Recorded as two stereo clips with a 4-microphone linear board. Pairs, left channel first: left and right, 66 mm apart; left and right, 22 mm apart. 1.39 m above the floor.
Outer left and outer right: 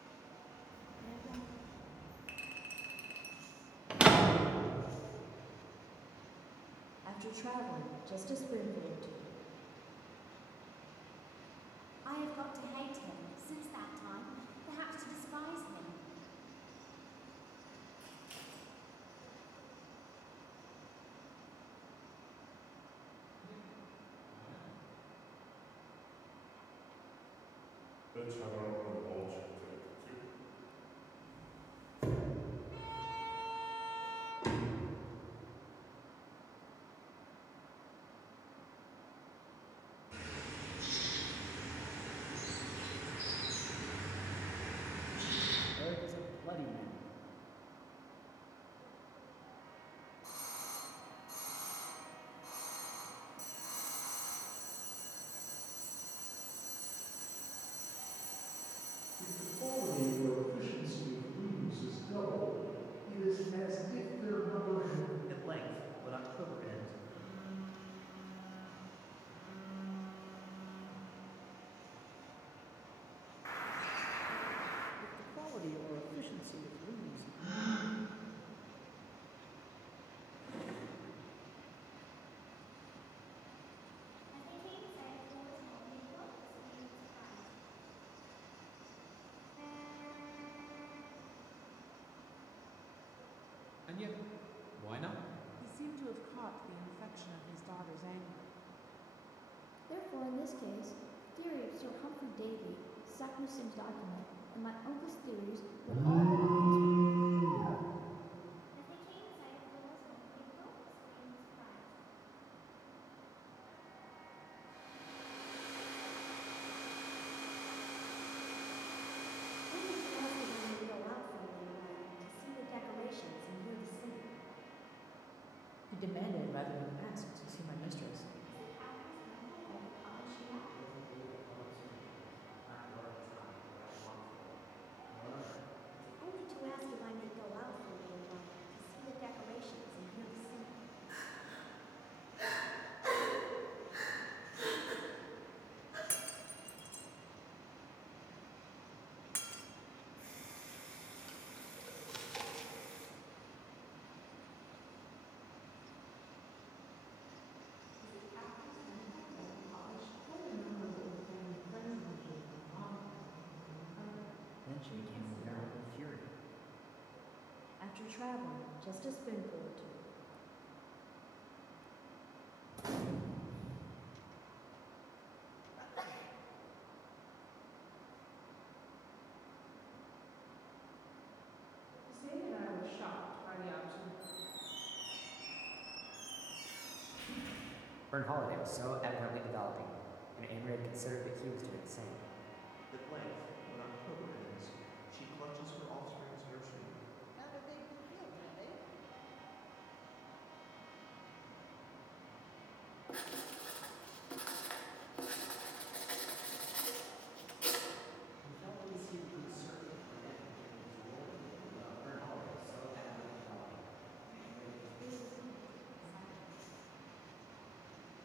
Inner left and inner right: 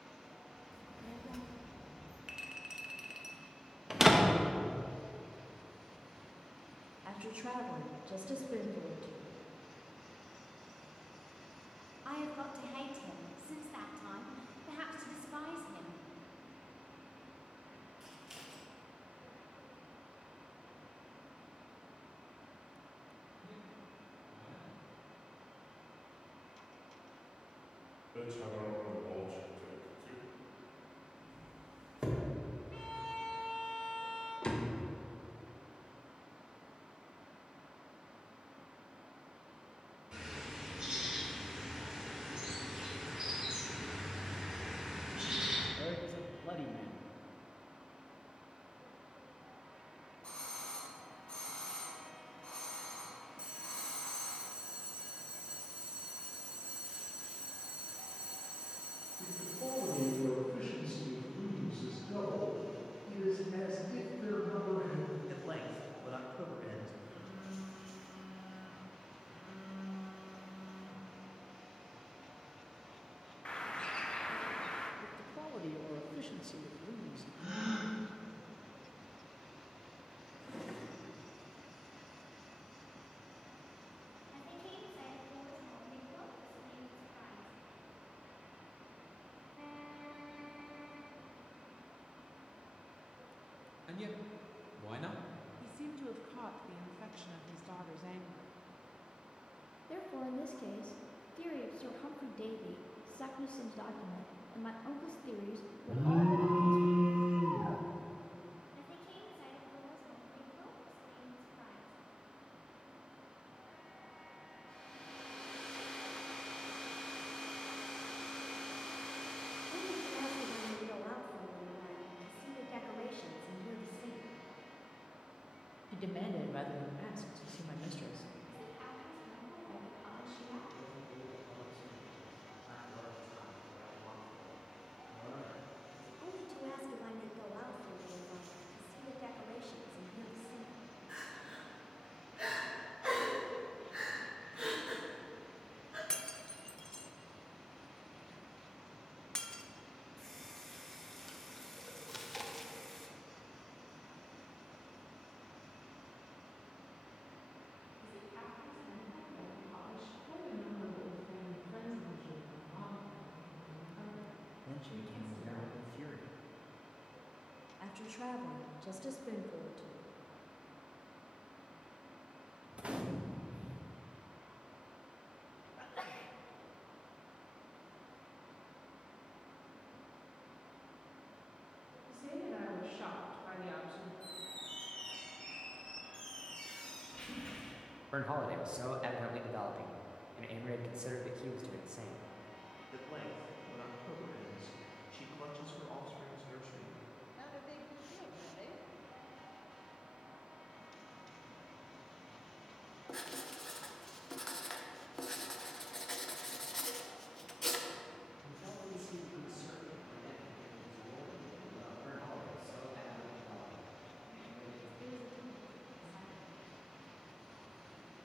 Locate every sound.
0.7 s a child speaking: 20° left (ahead or behind), 0.9 m; by 2.2 s 10° right (ahead or behind), 0.8 m
2.3 s a clink: 30° right (ahead or behind), 0.7 m
3.9 s a door slam: 15° right (ahead or behind), 0.7 m
7.0 s a woman speaking: 75° right (ahead or behind), 0.8 m
12.1 s a woman speaking: 55° right (ahead or behind), 1.0 m
18.0 s scissors: 25° right (ahead or behind), 1.3 m
23.4 s a man speaking: 45° right (ahead or behind), 2 m
28.1 s hammering: 45° right (ahead or behind), 1.6 m
32.7 s a violin: 60° left (ahead or behind), 2 m
34.4 s a door slam: 55° left (ahead or behind), 1.0 m
40.1 s a bird: 45° right (ahead or behind), 3 m
45.8 s a man speaking: 60° left (ahead or behind), 0.6 m
50.2 s a doorbell: 60° left (ahead or behind), 1.5 m
53.4 s a bell: 60° right (ahead or behind), 0.9 m
59.2 s a man speaking: 85° left, 2.5 m
65.3 s a man speaking: 25° right (ahead or behind), 1.4 m
67.0 s a phone buzzing: 55° right (ahead or behind), 1.7 m
73.5 s a bird: 55° left (ahead or behind), 0.7 m
75.0 s a man speaking: 35° left (ahead or behind), 0.6 m
77.3 s a gasp: 65° right (ahead or behind), 3.5 m
80.4 s a drawer: 10° right (ahead or behind), 0.8 m
84.3 s a woman speaking: 85° left, 1.7 m
89.5 s a violin: 30° right (ahead or behind), 0.6 m
93.9 s a man speaking: 20° right (ahead or behind), 0.8 m
95.6 s a woman speaking: 50° right (ahead or behind), 0.5 m
99.9 s a woman speaking: 65° left (ahead or behind), 0.5 m
105.9 s an alarm: 70° right (ahead or behind), 0.7 m
108.8 s a woman speaking: 70° left (ahead or behind), 0.7 m
114.7 s a hair dryer: 75° left (ahead or behind), 2.5 m
119.7 s a woman speaking: 80° left, 1.0 m
125.9 s a woman speaking: 50° left (ahead or behind), 0.9 m
128.5 s a woman speaking: 40° right (ahead or behind), 1.9 m
130.8 s a man speaking: 75° left (ahead or behind), 1.5 m
136.2 s a woman speaking: 5° left (ahead or behind), 1.3 m
141.1 s crying: 60° right (ahead or behind), 2.5 m
146.1 s breaking glass: 35° left (ahead or behind), 0.5 m
150.2 s a running tap: 15° left (ahead or behind), 1.0 m
152.1 s chewing: 10° left (ahead or behind), 0.7 m
158.0 s a woman speaking: 45° left (ahead or behind), 3 m
160.2 s a woman speaking: 45° left (ahead or behind), 2.5 m
164.7 s a man speaking: centre (ahead or behind), 0.5 m
167.8 s a woman speaking: 20° right (ahead or behind), 0.7 m
172.7 s a gunshot: 70° right (ahead or behind), 0.5 m
175.8 s a sneeze: 65° left (ahead or behind), 0.6 m
182.1 s a woman speaking: 75° right (ahead or behind), 2 m
184.2 s a squeak: 75° left (ahead or behind), 2 m
188.1 s a man speaking: 45° right (ahead or behind), 0.8 m
192.9 s a man speaking: 60° left (ahead or behind), 1.1 m
197.4 s a woman speaking: 60° left (ahead or behind), 0.9 m
203.1 s writing: 20° left (ahead or behind), 0.7 m
208.4 s a man speaking: 30° right (ahead or behind), 3 m
212.0 s a man speaking: 20° right (ahead or behind), 2.5 m
215.0 s a woman speaking: 50° right (ahead or behind), 1.3 m